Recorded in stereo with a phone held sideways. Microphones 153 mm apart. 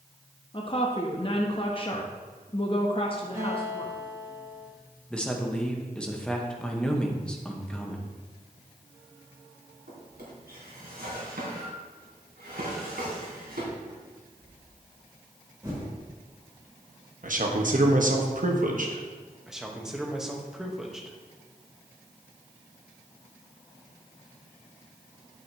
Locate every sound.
0.5 s a woman speaking: 35° left (ahead or behind), 0.9 m
3.4 s a guitar: 20° right (ahead or behind), 3 m
5.1 s a man speaking: 5° left (ahead or behind), 1.1 m
9.9 s a drawer: 75° right (ahead or behind), 3.5 m
15.6 s typing on a keyboard: 20° right (ahead or behind), 3 m
17.2 s a man speaking: 60° right (ahead or behind), 1.2 m
19.5 s a man speaking: 5° right (ahead or behind), 1.2 m